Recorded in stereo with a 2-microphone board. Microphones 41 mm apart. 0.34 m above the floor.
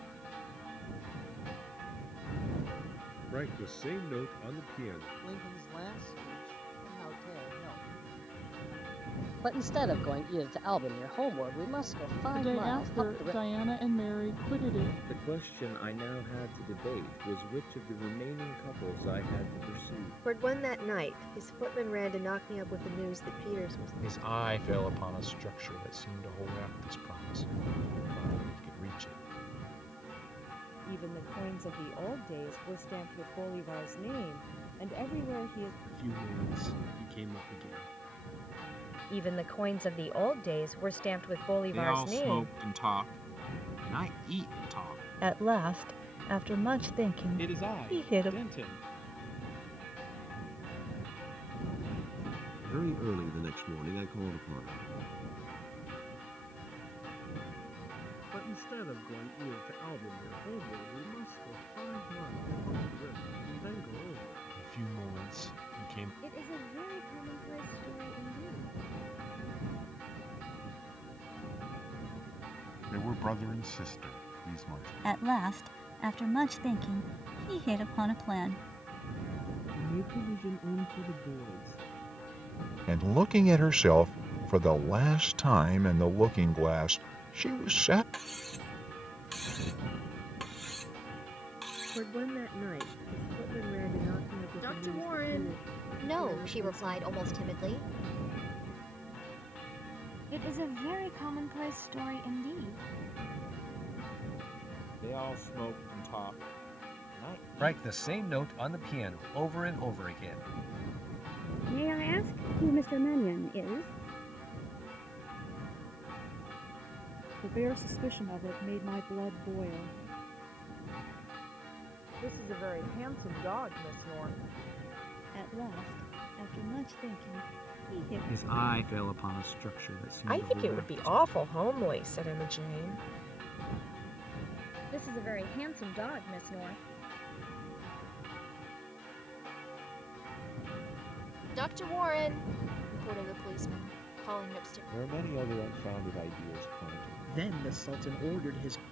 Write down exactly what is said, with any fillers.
Write the same note on the piano. Lincoln's last speech and how Ted helped. But instead of going either to Albany or Homewood, we must go five the day miles after up the river. Diana and Mary quitted it. The question I now had to debate was which of the remaining couples I had to pursue. Toward one that night, his footman ran to knock me up with the news that Peters was there. His eye fell upon a structure that seemed to hold out this promise, provided he could reach it. Even the coins of the old days were stamped with Bolivar's name, and everywhere he is... A few moments, he came up again. Even the coins of the old days were stamped with Bolivar's name. They all smoked and talked, and I eat and talk. At last, after much thinking, it is I, he hit a... Denton. Very early the next morning, I called upon her. But instead of going either to Albany or Homewood, we must go five miles up the river, then go over. In a few moments, he came... It is a very commonplace story indeed. They were brother and sister, these Marshall. At last, after much thinking, he hit upon a plan. A new provision aimed for the boys. And looking at herself for the last time in the looking glass, she was set. Toward one that night, his footman ran to knock me up with Doctor Warren. No, she replied almost timidly. It is a very commonplace story indeed. They all smoked and talked. Write the same note on the piano over and over again. May I ask who Mister Mannion is? The bare suspicion of it made my blood boil. This is a very handsome dog, Miss North. At last, after much thinking, he hit... His eye fell upon a structure that seemed... I think it would be awful homely, said Emma Jane. This is a very handsome dog, Miss North. Doctor Warren, reported a policeman, calling upstairs. There are many other unfounded ideas current. Then the Sultan ordered his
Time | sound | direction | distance
3.3 | a man speaking | 20° left (ahead or behind) | ?
5.2 | a man speaking | 30° left (ahead or behind) | ?
9.4 | a man speaking | 10° right (ahead or behind) | ?
12.3 | a woman speaking | 5° left (ahead or behind) | ?
15.1 | a man speaking | 60° left (ahead or behind) | ?
20.2 | a woman speaking | 5° left (ahead or behind) | ?
24.0 | a man speaking | 15° left (ahead or behind) | ?
30.9 | a woman speaking | 70° left (ahead or behind) | ?
35.8 | a man speaking | 15° right (ahead or behind) | ?
39.1 | a woman speaking | 35° left (ahead or behind) | ?
41.7 | a man speaking | 15° right (ahead or behind) | ?
45.2 | a woman speaking | 35° right (ahead or behind) | ?
47.4 | a man speaking | 30° left (ahead or behind) | ?
52.6 | a man speaking | 65° right (ahead or behind) | ?
58.3 | a man speaking | 75° left (ahead or behind) | ?
64.5 | a man speaking | 10° left (ahead or behind) | ?
66.2 | a woman speaking | 45° left (ahead or behind) | ?
72.9 | a man speaking | 20° left (ahead or behind) | ?
75.0 | a woman speaking | centre (ahead or behind) | ?
79.8 | a woman speaking | 70° left (ahead or behind) | ?
82.9 | a man speaking | 20° right (ahead or behind) | ?
88.1 | cutlery clinking | 5° left (ahead or behind) | ?
92.0 | a woman speaking | 35° right (ahead or behind) | ?
94.6 | a woman speaking | 75° left (ahead or behind) | ?
96.0 | a woman speaking | 15° right (ahead or behind) | ?
100.3 | a woman speaking | 65° right (ahead or behind) | ?
105.0 | a man speaking | 75° left (ahead or behind) | ?
107.6 | a man speaking | 10° left (ahead or behind) | ?
111.7 | a woman speaking | 65° left (ahead or behind) | ?
117.4 | a woman speaking | 65° right (ahead or behind) | ?
122.2 | a woman speaking | 45° right (ahead or behind) | ?
125.3 | a woman speaking | centre (ahead or behind) | ?
128.3 | a man speaking | 65° left (ahead or behind) | ?
130.3 | a woman speaking | 30° left (ahead or behind) | ?
134.9 | a woman speaking | 35° left (ahead or behind) | ?
141.6 | a woman speaking | 10° left (ahead or behind) | ?
144.9 | a man speaking | 80° left | ?
147.3 | a man speaking | 15° right (ahead or behind) | ?